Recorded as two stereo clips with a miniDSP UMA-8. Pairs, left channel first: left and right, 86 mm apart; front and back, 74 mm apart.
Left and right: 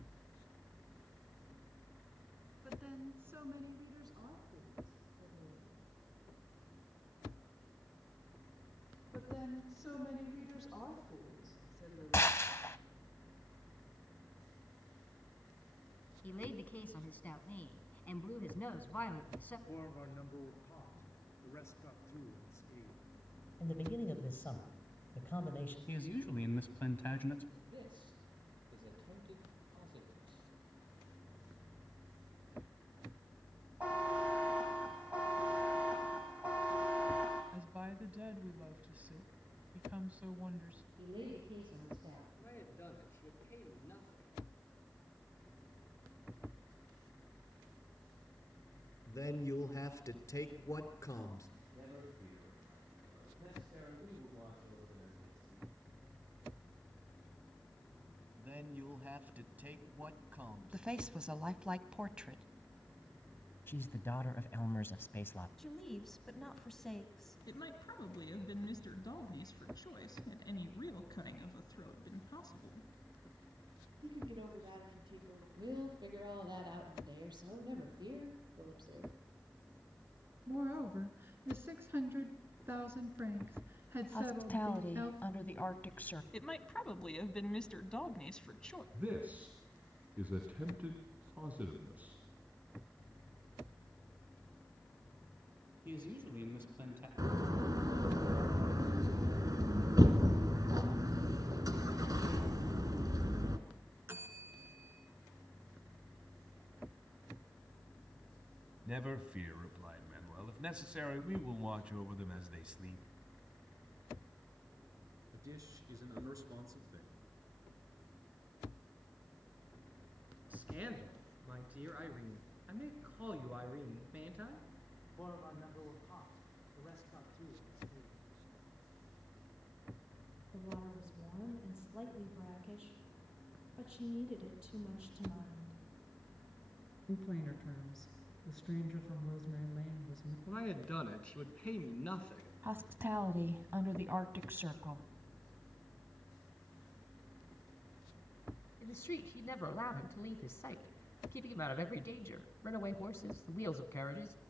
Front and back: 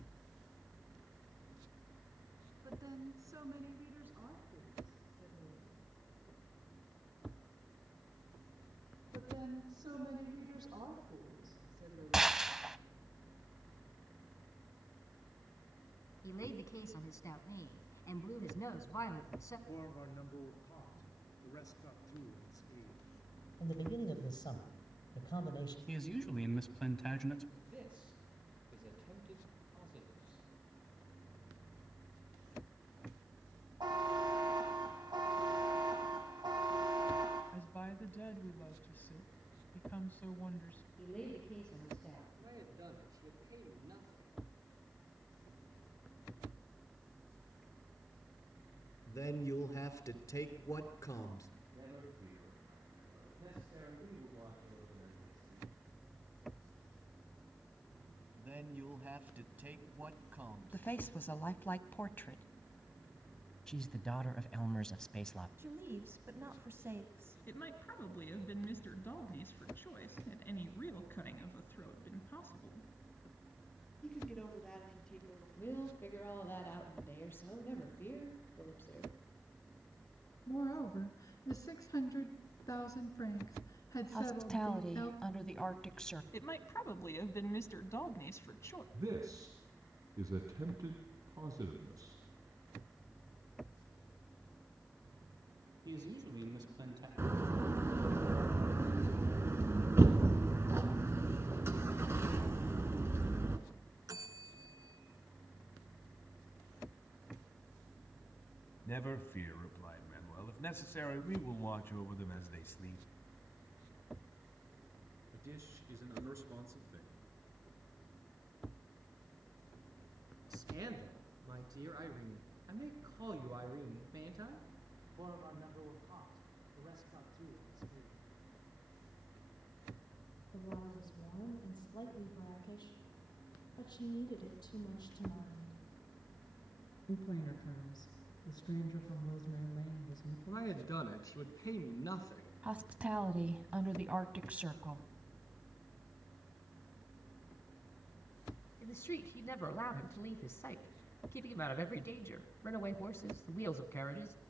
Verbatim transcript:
But then so many readers are fools. But then so many readers are fools, said Lily. He laid the case on his stout knee and blew his nose violently. Four of our number were caught. The rest got through unscathed. In the beginning of this summer, the combination... He is usually in Miss Plantagenet's... This is attempted positives. As by the dead we love to sit, become so wonders. He laid the case on his stout. If I had done it, she had paid me nothing. Then you'll have to take what comes. Never fear. If necessary, we will watch over their. Then you'll have to take what comes. The face was a lifelike portrait. She's the daughter of Elmer's of Spacelop. She leaves, but not forsakes. It might probably have been Mister Dalby's for choice, had any real cutting of the throat been possible. You can get over that, Antigua. We'll figure all of that out in a day or so, never fear, Philip said. Moreover, the six hundred thousand francs had settled hospitality the under the Arctic Circle. It might probably have been Mister Daubney's for choice. This is attempted positiveness. He is usually Miss Plantagenet. Never fear, replied Manuel. If necessary, we will watch over them as they sleep. A dish is an unresponsive thing. Scandal, my dear Irene. I may call you Irene, mayn't I? Four of our number were caught. The rest got through unscathed. The water was warm and slightly brackish, but she needed it too much to mind. In plainer terms, the stranger from Rosemary Lane was... If I had done it, she would pay me nothing. Hospitality under the Arctic Circle. In the street, he never allowed him to leave his sight, keeping him out of every danger. Runaway horses, the wheels of carriages,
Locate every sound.
2.6 s a woman speaking: 175° right, 2.5 m; by 5.8 s 90° right, 4 m
9.1 s a woman speaking: straight behind, 10 m
12.1 s a gunshot: 105° left, 0.7 m
16.2 s a woman speaking: 25° left, 2 m
19.7 s a man speaking: 35° left, 2.5 m
23.6 s a man speaking: 20° left, 4.5 m
25.9 s a man speaking: 75° left, 1.5 m
27.6 s a man speaking: 105° right, 6 m
33.8 s a buzzer: 165° right, 5.5 m
37.5 s a woman speaking: 35° right, 1.6 m
41.0 s a woman speaking: 80° right, 6 m
42.4 s a man speaking: 155° left, 4.5 m
49.1 s a man speaking: 40° left, 3 m
51.7 s a man speaking: 145° right, 9 m
58.4 s a man speaking: 140° right, 1.4 m
60.7 s a woman speaking: 25° right, 1.0 m
63.7 s a man speaking: 75° left, 1.0 m
65.6 s a woman speaking: 175° left, 1.5 m
67.5 s a woman speaking: 60° left, 2.5 m
74.0 s a woman speaking: 80° right, 5.5 m
75.6 s a woman speaking: 60° right, 6 m
80.5 s a woman speaking: 30° right, 2.5 m
84.1 s a woman speaking: 70° left, 1.3 m
86.3 s a woman speaking: 15° left, 1.3 m
88.9 s a man speaking: 155° right, 2.5 m
95.8 s a man speaking: 155° right, 6.5 m
97.2 s a door slam: 130° right, 1.8 m
104.1 s a bell: 150° right, 1.9 m
108.8 s a man speaking: 25° right, 1.7 m
115.3 s a man speaking: 135° right, 3.5 m
120.5 s a man speaking: 160° right, 3.5 m
125.2 s a man speaking: 170° left, 7.5 m
130.5 s a woman speaking: 10° right, 8 m
137.1 s a woman speaking: 5° left, 3.5 m
140.5 s a man speaking: 15° left, 3 m
142.6 s a woman speaking: 125° right, 1.3 m
148.8 s a woman speaking: 40° left, 1.9 m